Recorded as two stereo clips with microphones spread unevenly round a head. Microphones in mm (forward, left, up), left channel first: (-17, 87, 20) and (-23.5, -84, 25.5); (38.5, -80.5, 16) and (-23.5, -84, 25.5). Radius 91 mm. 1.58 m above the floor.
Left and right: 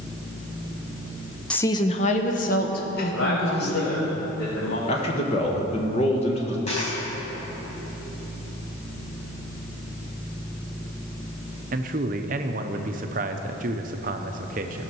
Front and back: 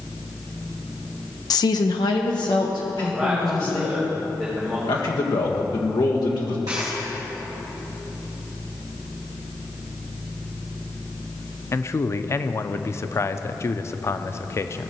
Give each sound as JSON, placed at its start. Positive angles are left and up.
{"t": 1.5, "sound": "a woman speaking", "azimuth_deg": 5, "distance_m": 0.5}
{"t": 3.1, "sound": "a man speaking", "azimuth_deg": 105, "distance_m": 2.5}
{"t": 4.9, "sound": "a man speaking", "azimuth_deg": 30, "distance_m": 1.6}
{"t": 6.7, "sound": "a dropped coin", "azimuth_deg": 140, "distance_m": 4.0}
{"t": 11.7, "sound": "a man speaking", "azimuth_deg": -45, "distance_m": 0.7}